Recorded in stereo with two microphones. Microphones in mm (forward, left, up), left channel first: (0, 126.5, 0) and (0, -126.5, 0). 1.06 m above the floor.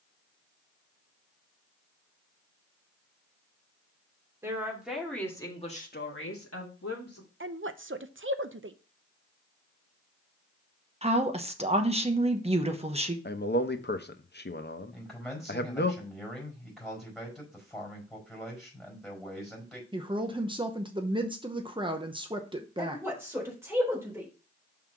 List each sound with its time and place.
4.4 s a woman speaking: 10° right (ahead or behind), 2.5 m; by 7.3 s 85° left, 2 m
7.4 s a woman speaking: 50° right (ahead or behind), 0.6 m
11.0 s a woman speaking: 25° right (ahead or behind), 1.0 m
13.2 s a man speaking: 45° left (ahead or behind), 0.7 m
14.9 s a man speaking: centre (ahead or behind), 4.5 m
19.9 s a woman speaking: 20° right (ahead or behind), 0.8 m
22.8 s a woman speaking: 10° right (ahead or behind), 3.5 m